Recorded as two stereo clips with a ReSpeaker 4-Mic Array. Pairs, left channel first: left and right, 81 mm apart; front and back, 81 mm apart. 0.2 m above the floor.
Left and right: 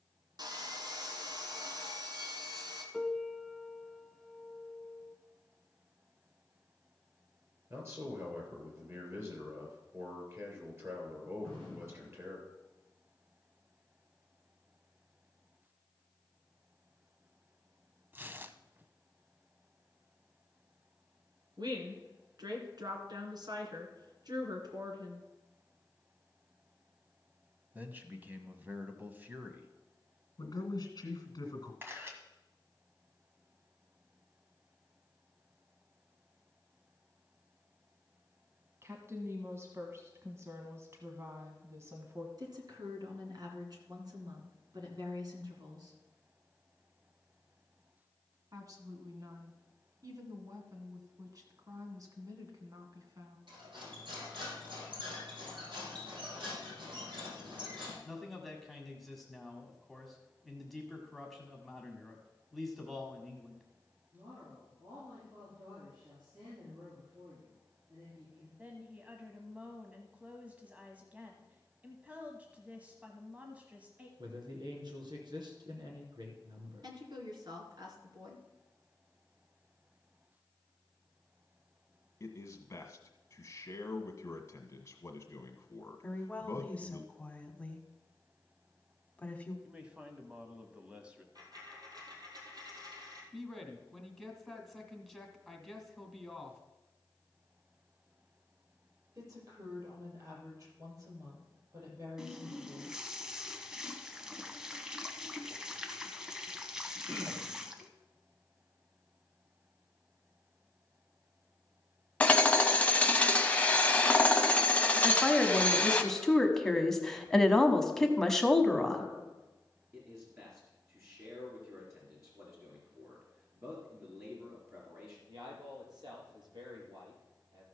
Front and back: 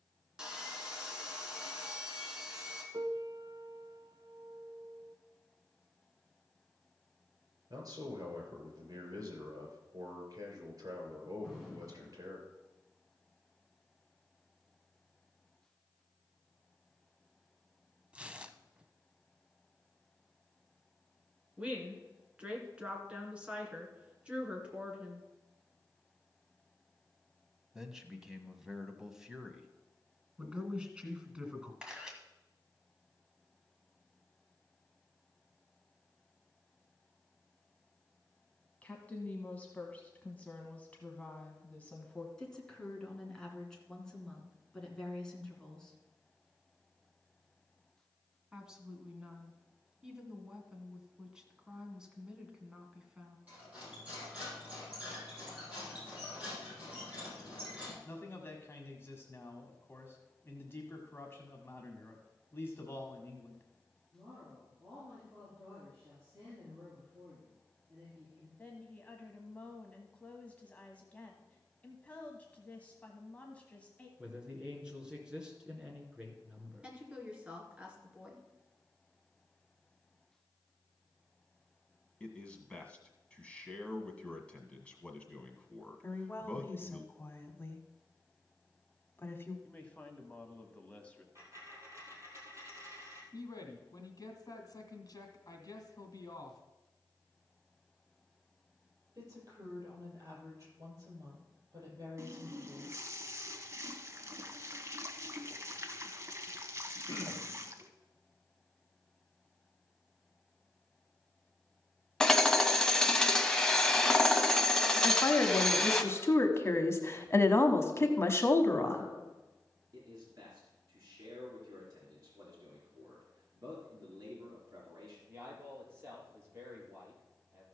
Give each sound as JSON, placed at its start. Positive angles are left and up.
{"t": 0.4, "sound": "sawing", "azimuth_deg": -100, "distance_m": 2.0}
{"t": 2.9, "sound": "a piano", "azimuth_deg": 175, "distance_m": 0.6}
{"t": 7.7, "sound": "a man speaking", "azimuth_deg": -145, "distance_m": 3.5}
{"t": 11.4, "sound": "an explosion", "azimuth_deg": -95, "distance_m": 5.5}
{"t": 18.1, "sound": "tearing paper", "azimuth_deg": -125, "distance_m": 0.6}
{"t": 21.6, "sound": "a woman speaking", "azimuth_deg": -105, "distance_m": 2.0}
{"t": 27.7, "sound": "a man speaking", "azimuth_deg": -110, "distance_m": 1.1}
{"t": 30.4, "sound": "a man speaking", "azimuth_deg": 105, "distance_m": 2.0}
{"t": 31.8, "sound": "a camera shutter", "azimuth_deg": -110, "distance_m": 1.7}
{"t": 38.8, "sound": "a woman speaking", "azimuth_deg": -60, "distance_m": 1.2}
{"t": 42.4, "sound": "a woman speaking", "azimuth_deg": -80, "distance_m": 2.5}
{"t": 48.5, "sound": "a woman speaking", "azimuth_deg": -105, "distance_m": 1.8}
{"t": 53.5, "sound": "cutlery clinking", "azimuth_deg": -105, "distance_m": 5.0}
{"t": 58.0, "sound": "a man speaking", "azimuth_deg": 5, "distance_m": 1.4}
{"t": 64.1, "sound": "a woman speaking", "azimuth_deg": -120, "distance_m": 5.0}
{"t": 68.6, "sound": "a woman speaking", "azimuth_deg": -45, "distance_m": 1.2}
{"t": 74.2, "sound": "a man speaking", "azimuth_deg": -105, "distance_m": 3.0}
{"t": 76.8, "sound": "a woman speaking", "azimuth_deg": -105, "distance_m": 3.0}
{"t": 82.2, "sound": "a man speaking", "azimuth_deg": 70, "distance_m": 1.6}
{"t": 86.0, "sound": "a woman speaking", "azimuth_deg": 35, "distance_m": 1.2}
{"t": 89.6, "sound": "a man speaking", "azimuth_deg": -40, "distance_m": 1.2}
{"t": 91.3, "sound": "a dropped coin", "azimuth_deg": -125, "distance_m": 2.5}
{"t": 93.3, "sound": "a man speaking", "azimuth_deg": 0, "distance_m": 2.0}
{"t": 99.2, "sound": "a woman speaking", "azimuth_deg": -135, "distance_m": 5.5}
{"t": 102.2, "sound": "a running tap", "azimuth_deg": -165, "distance_m": 0.9}
{"t": 107.1, "sound": "throat clearing", "azimuth_deg": -40, "distance_m": 2.0}
{"t": 112.2, "sound": "hammering", "azimuth_deg": 70, "distance_m": 0.7}
{"t": 115.0, "sound": "a woman speaking", "azimuth_deg": 10, "distance_m": 1.1}
{"t": 119.9, "sound": "a man speaking", "azimuth_deg": -140, "distance_m": 3.0}
{"t": 125.3, "sound": "a man speaking", "azimuth_deg": -120, "distance_m": 4.0}